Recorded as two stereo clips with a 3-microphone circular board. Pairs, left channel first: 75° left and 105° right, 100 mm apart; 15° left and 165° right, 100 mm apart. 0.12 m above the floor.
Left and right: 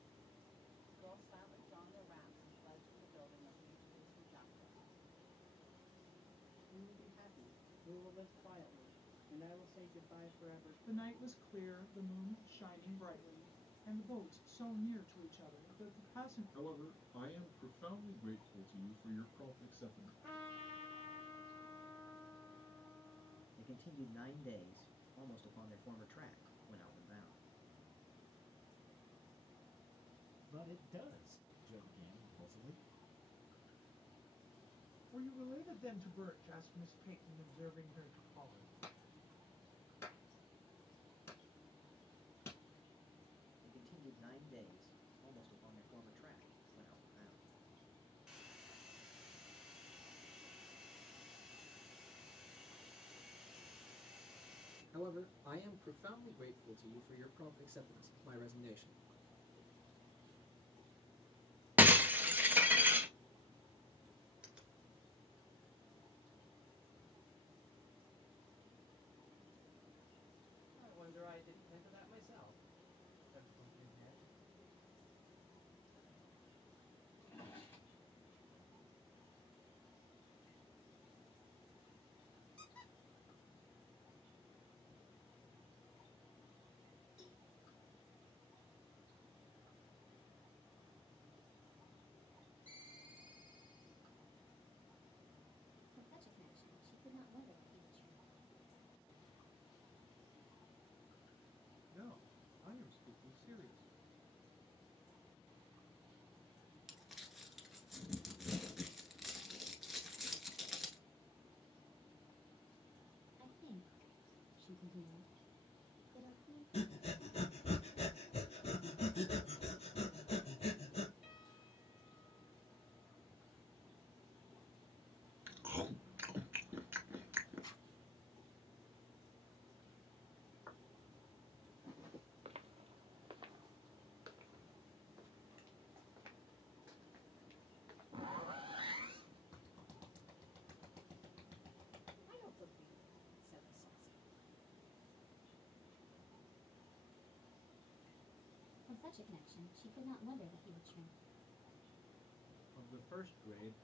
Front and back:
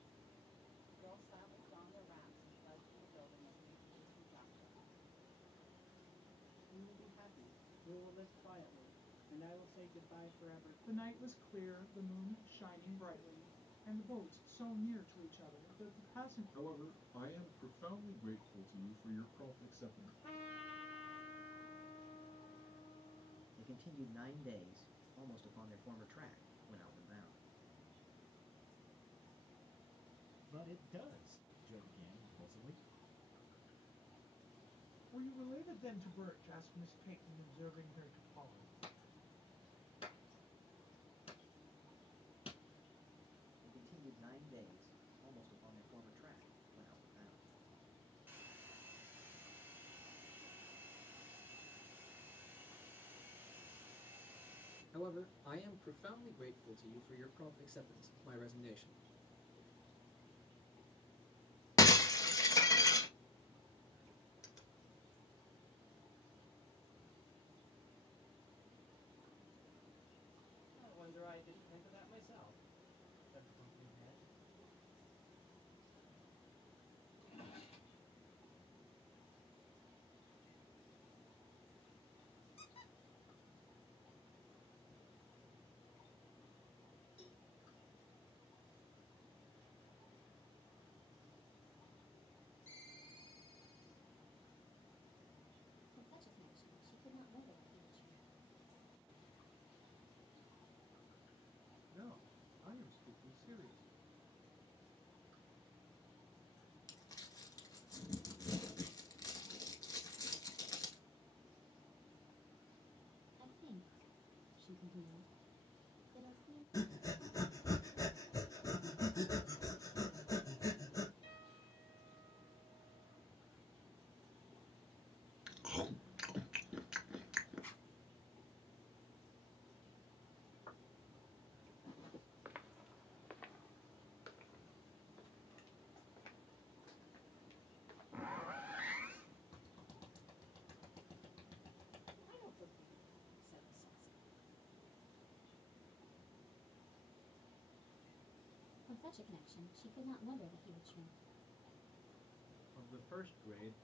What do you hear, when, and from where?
0.9 s a woman speaking: 30° right, 3 m
6.7 s a man speaking: 10° right, 4.5 m
10.9 s a woman speaking: 55° left, 1.1 m
16.5 s a man speaking: 30° left, 1.1 m
20.2 s a trumpet: 10° right, 3 m
23.6 s a man speaking: 125° left, 1.3 m
30.5 s a man speaking: 100° right, 1.8 m
35.1 s a woman speaking: 5° right, 3.5 m
38.8 s a clap: 10° left, 2.5 m
43.6 s a man speaking: 165° left, 1.5 m
48.3 s a hair dryer: 175° right, 0.9 m
54.9 s a man speaking: 60° right, 1.5 m
61.8 s breaking glass: 35° right, 0.6 m
64.4 s a finger snap: 30° right, 2.0 m
70.8 s a man speaking: 30° right, 2.5 m
77.2 s a drawer: 5° left, 2 m
82.6 s a squeak: 5° right, 2 m
87.2 s a cowbell: 20° right, 4.5 m
92.7 s a ringtone: 30° right, 2 m
96.0 s a woman speaking: straight ahead, 1.8 m
101.9 s a man speaking: 155° right, 1.6 m
106.9 s crumpling: 20° right, 1.1 m
113.4 s a woman speaking: 165° right, 1.3 m
116.7 s breathing: 75° left, 0.8 m
121.2 s a piano: 20° right, 2.5 m
125.5 s chewing: 95° right, 0.8 m
127.6 s a zipper: 80° left, 1.8 m
130.7 s footsteps: 10° right, 2.5 m; by 132.2 s 35° right, 4 m
132.4 s footsteps: 95° right, 0.5 m; by 138.0 s 35° right, 3 m
138.1 s a zipper: 95° right, 0.5 m
139.5 s a clap: 35° right, 3 m
142.3 s a woman speaking: 35° right, 3 m
148.9 s a woman speaking: 5° right, 3 m
152.8 s a man speaking: 75° left, 1.2 m